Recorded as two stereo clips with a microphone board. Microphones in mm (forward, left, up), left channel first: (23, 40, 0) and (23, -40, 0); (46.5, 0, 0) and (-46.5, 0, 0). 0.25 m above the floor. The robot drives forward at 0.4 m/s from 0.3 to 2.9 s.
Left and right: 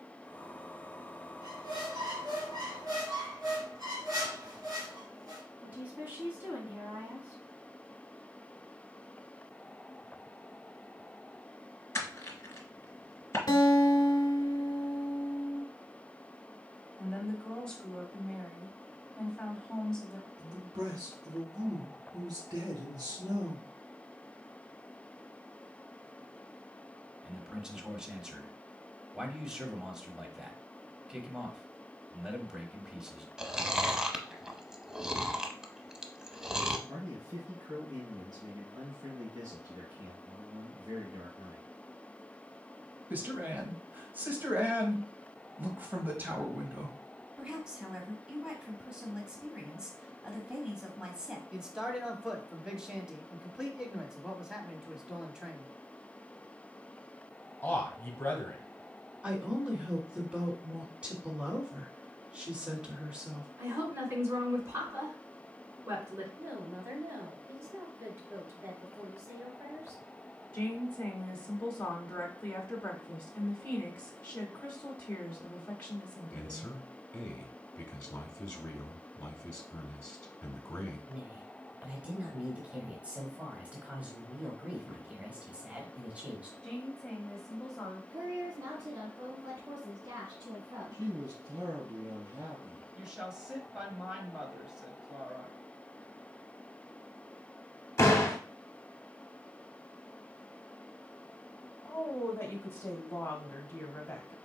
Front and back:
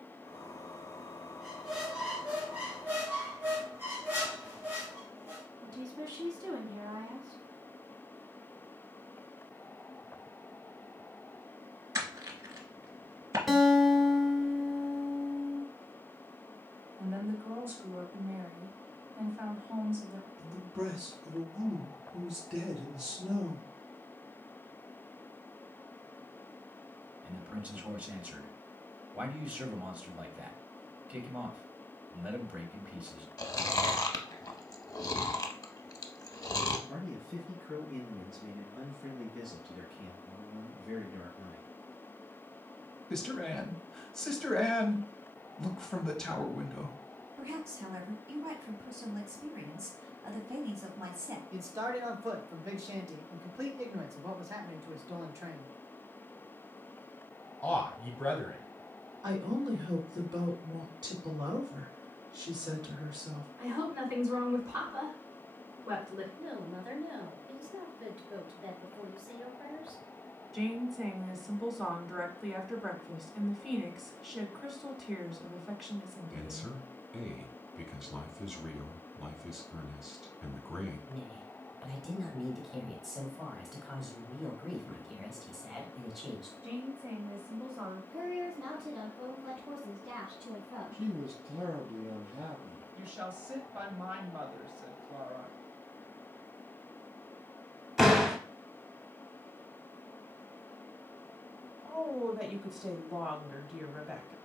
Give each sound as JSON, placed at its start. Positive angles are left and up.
{"t": 1.4, "sound": "a squeak", "azimuth_deg": -95, "distance_m": 1.6}
{"t": 5.6, "sound": "a woman speaking", "azimuth_deg": -150, "distance_m": 2.5}
{"t": 11.9, "sound": "crushing", "azimuth_deg": 140, "distance_m": 1.2}
{"t": 13.5, "sound": "a guitar", "azimuth_deg": 95, "distance_m": 0.7}
{"t": 17.0, "sound": "a woman speaking", "azimuth_deg": 155, "distance_m": 1.3}
{"t": 20.4, "sound": "a man speaking", "azimuth_deg": -100, "distance_m": 3.0}
{"t": 27.2, "sound": "a man speaking", "azimuth_deg": -150, "distance_m": 1.0}
{"t": 33.4, "sound": "chewing", "azimuth_deg": -10, "distance_m": 0.6}
{"t": 36.9, "sound": "a man speaking", "azimuth_deg": -90, "distance_m": 2.5}
{"t": 43.1, "sound": "a man speaking", "azimuth_deg": -75, "distance_m": 1.1}
{"t": 47.4, "sound": "a woman speaking", "azimuth_deg": -160, "distance_m": 1.8}
{"t": 51.5, "sound": "a man speaking", "azimuth_deg": -165, "distance_m": 1.2}
{"t": 57.6, "sound": "a man speaking", "azimuth_deg": 55, "distance_m": 1.2}
{"t": 59.2, "sound": "a woman speaking", "azimuth_deg": -165, "distance_m": 1.9}
{"t": 63.6, "sound": "a woman speaking", "azimuth_deg": -135, "distance_m": 2.5}
{"t": 66.4, "sound": "a woman speaking", "azimuth_deg": -115, "distance_m": 1.5}
{"t": 70.5, "sound": "a woman speaking", "azimuth_deg": 100, "distance_m": 1.0}
{"t": 76.3, "sound": "a man speaking", "azimuth_deg": 105, "distance_m": 1.1}
{"t": 81.1, "sound": "a woman speaking", "azimuth_deg": -90, "distance_m": 0.9}
{"t": 86.6, "sound": "a woman speaking", "azimuth_deg": 165, "distance_m": 1.1}
{"t": 88.1, "sound": "a woman speaking", "azimuth_deg": -100, "distance_m": 1.7}
{"t": 90.9, "sound": "a man speaking", "azimuth_deg": -100, "distance_m": 2.5}
{"t": 93.0, "sound": "a woman speaking", "azimuth_deg": -150, "distance_m": 1.1}
{"t": 98.0, "sound": "a door slam", "azimuth_deg": 95, "distance_m": 0.9}
{"t": 101.8, "sound": "a woman speaking", "azimuth_deg": 100, "distance_m": 1.2}